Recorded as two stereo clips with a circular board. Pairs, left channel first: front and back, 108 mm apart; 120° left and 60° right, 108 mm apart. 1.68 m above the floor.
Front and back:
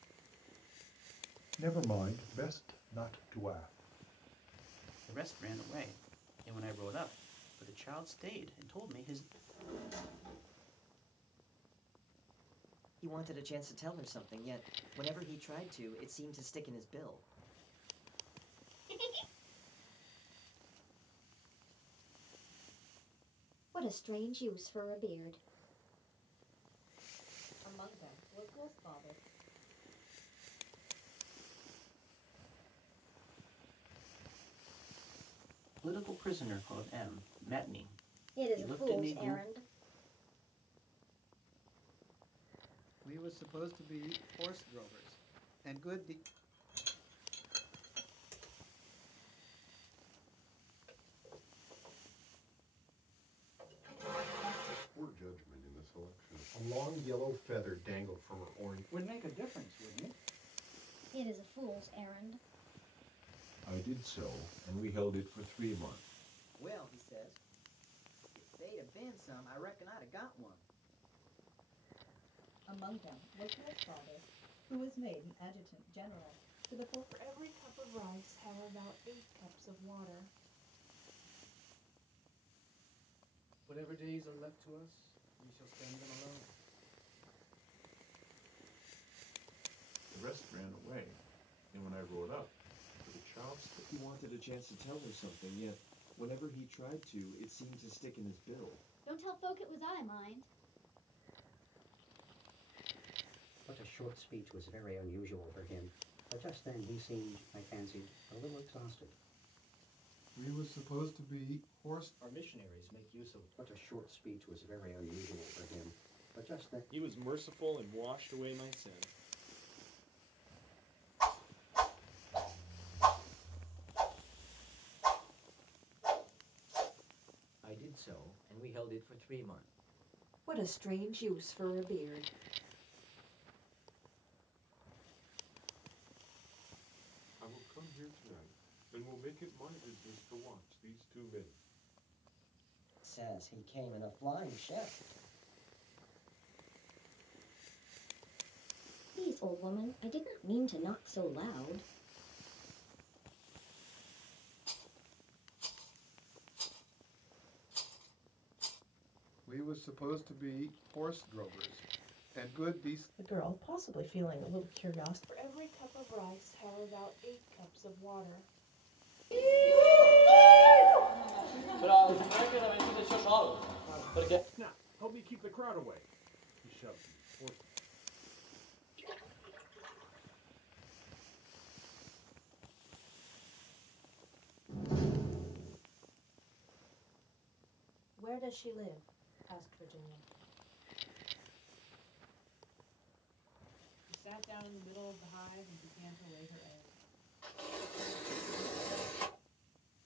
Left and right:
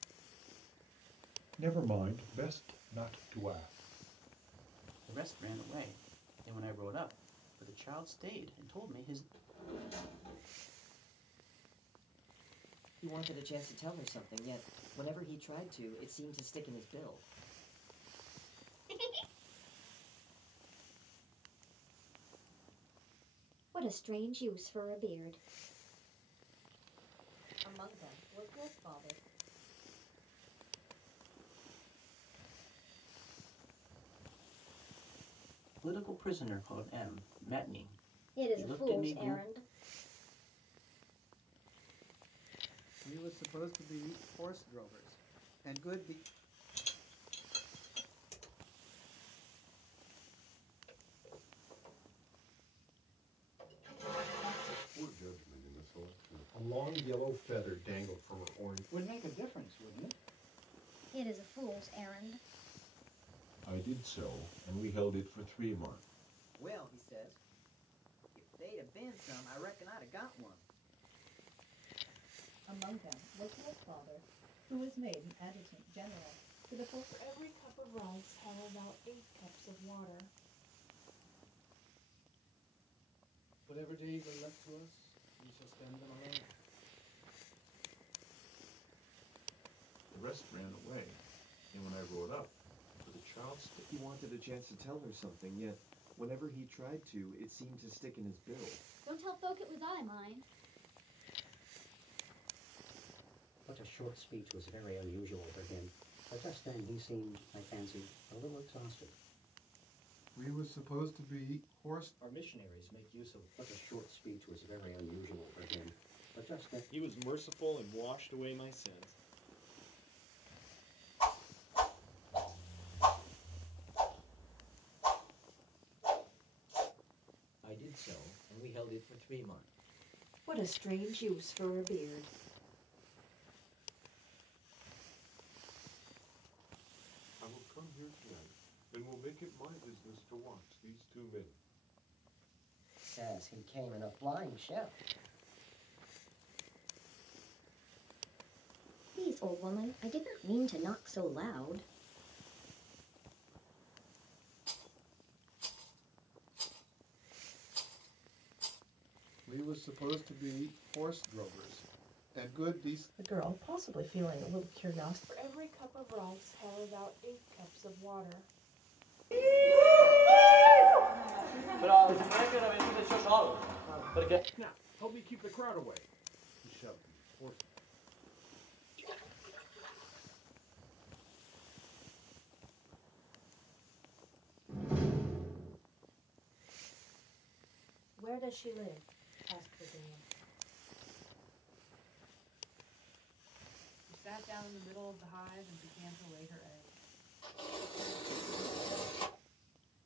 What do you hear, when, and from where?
1.6 s a man speaking: 60° right, 0.6 m
5.1 s a man speaking: 95° right, 0.7 m
9.3 s a drawer: 115° left, 1.6 m
13.0 s a man speaking: 90° left, 0.7 m
18.9 s a giggle: 30° left, 1.1 m
23.7 s a woman speaking: 40° right, 0.7 m
27.6 s a woman speaking: 15° right, 1.0 m
35.8 s a man speaking: 85° left, 1.6 m
38.4 s a woman speaking: 80° left, 1.4 m
43.0 s a man speaking: 90° left, 0.5 m
46.2 s a rattle: 110° left, 0.6 m
48.3 s a finger snap: 110° left, 1.1 m
50.9 s a toilet flushing: 110° left, 1.4 m
55.0 s a man speaking: 90° left, 1.2 m
56.5 s a man speaking: 100° left, 1.6 m
58.9 s a man speaking: 85° left, 1.4 m
61.1 s a woman speaking: 150° right, 0.6 m
63.7 s a man speaking: 125° left, 1.2 m
66.6 s a man speaking: 55° left, 1.0 m
72.7 s a woman speaking: 45° right, 0.7 m
77.1 s a woman speaking: 125° left, 0.9 m
83.7 s a man speaking: 100° left, 1.5 m
90.1 s a man speaking: 115° left, 1.1 m
93.9 s a man speaking: 15° left, 0.5 m
99.1 s a woman speaking: 25° right, 0.7 m
103.7 s a man speaking: 75° left, 1.7 m
110.4 s a man speaking: 45° left, 1.2 m
112.2 s a man speaking: 70° left, 1.4 m
113.6 s a man speaking: 85° left, 1.3 m
116.9 s a man speaking: 140° left, 0.5 m
121.2 s a whoosh: 85° left, 1.4 m
127.6 s a man speaking: 105° left, 0.9 m
130.5 s a woman speaking: 105° left, 1.2 m
137.4 s a man speaking: 100° left, 1.1 m
143.0 s a man speaking: 20° left, 1.0 m
149.2 s a woman speaking: 35° left, 0.7 m
154.7 s a rattle: 55° left, 1.2 m
159.5 s a man speaking: 75° right, 0.7 m
163.2 s a woman speaking: 10° right, 1.1 m
165.3 s a woman speaking: 10° right, 1.1 m
169.3 s a shout: 5° left, 0.7 m
174.6 s a man speaking: 145° left, 0.6 m
179.0 s a splash: 110° left, 1.3 m
184.7 s a door slam: 15° left, 1.0 m
188.2 s a woman speaking: 60° left, 1.3 m
194.1 s a woman speaking: 20° left, 1.0 m
197.4 s tearing paper: 75° left, 1.3 m